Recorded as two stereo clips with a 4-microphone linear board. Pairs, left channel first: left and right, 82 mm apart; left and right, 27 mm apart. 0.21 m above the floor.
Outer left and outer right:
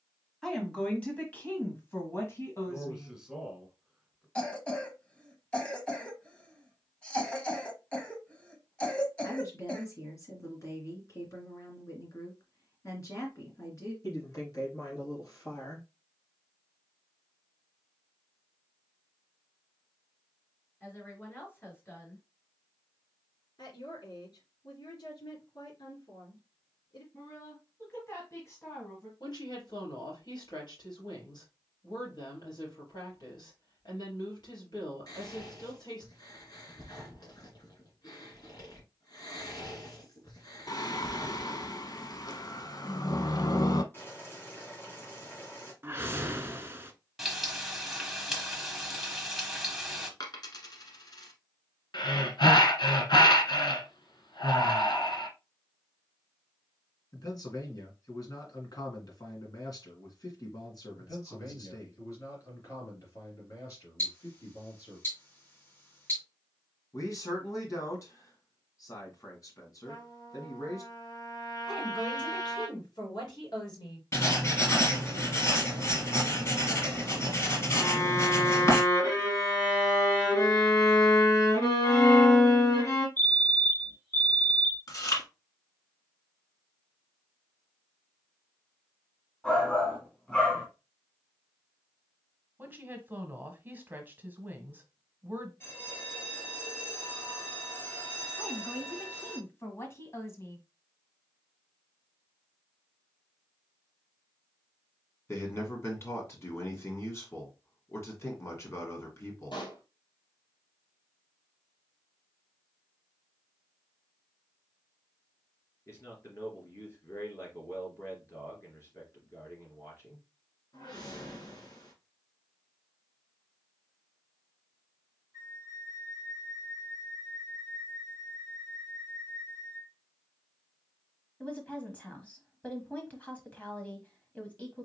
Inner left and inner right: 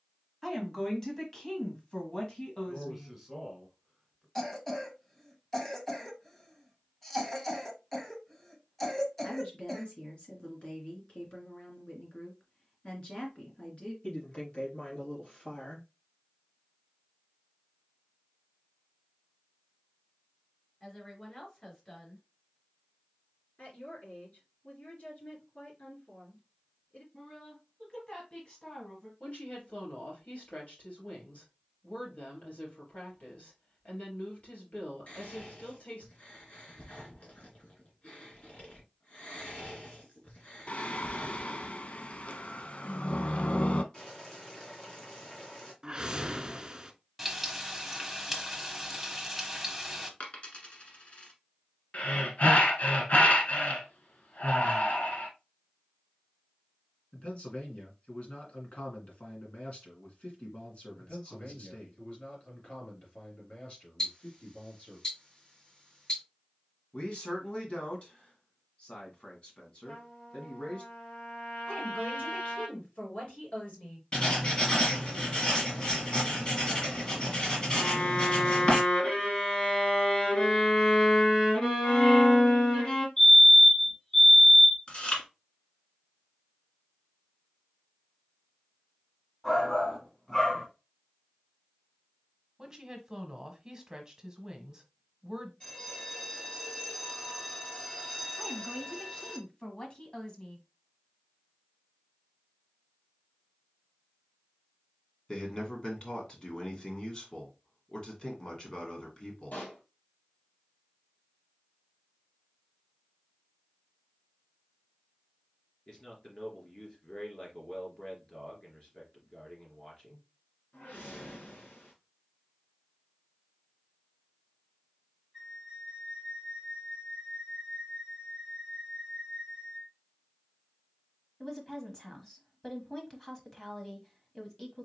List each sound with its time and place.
0.4 s a woman speaking: 5° left (ahead or behind), 1.5 m; by 3.2 s 40° left (ahead or behind), 1.8 m
2.7 s a man speaking: centre (ahead or behind), 1.4 m
4.3 s a cough: 15° left (ahead or behind), 1.0 m
9.2 s a woman speaking: 45° left (ahead or behind), 2.5 m
14.0 s a woman speaking: 45° left (ahead or behind), 3 m
20.8 s a woman speaking: 25° left (ahead or behind), 3.5 m
23.6 s a woman speaking: 65° left (ahead or behind), 3 m
27.1 s a woman speaking: 35° left (ahead or behind), 1.7 m
29.2 s a woman speaking: 60° left (ahead or behind), 4 m
35.1 s whispering: 55° left (ahead or behind), 2 m
40.7 s singing: 55° left (ahead or behind), 0.5 m
43.9 s boiling: 30° left (ahead or behind), 2 m
45.8 s a whoosh: 30° right (ahead or behind), 0.6 m
47.2 s frying: 5° right (ahead or behind), 1.1 m
50.2 s a dropped coin: 55° left (ahead or behind), 1.3 m
51.9 s breathing: 65° left (ahead or behind), 1.1 m
57.1 s a man speaking: 50° left (ahead or behind), 2 m
61.0 s a man speaking: 45° left (ahead or behind), 3.5 m
64.0 s ticking: 30° left (ahead or behind), 2.5 m
66.9 s a man speaking: 45° left (ahead or behind), 2 m
69.9 s a trumpet: 60° left (ahead or behind), 2 m
71.7 s a woman speaking: 60° left (ahead or behind), 3.5 m
74.1 s writing: 40° left (ahead or behind), 2.5 m
77.8 s a violin: 40° left (ahead or behind), 1.6 m
83.2 s a fire alarm: 20° left (ahead or behind), 2.5 m
84.9 s chewing: 45° left (ahead or behind), 1.7 m
89.4 s a shout: 10° left (ahead or behind), 2.5 m
92.6 s a woman speaking: 25° right (ahead or behind), 1.1 m
95.6 s a bell: 30° left (ahead or behind), 2 m
98.4 s a woman speaking: 35° left (ahead or behind), 1.3 m
105.3 s a man speaking: 35° left (ahead or behind), 1.9 m
109.5 s a pop: 75° left (ahead or behind), 2.5 m
115.9 s a man speaking: 35° left (ahead or behind), 2.5 m
120.7 s a whoosh: 65° left (ahead or behind), 2 m
125.3 s a flute: 35° left (ahead or behind), 2.5 m
131.4 s a woman speaking: 20° left (ahead or behind), 1.1 m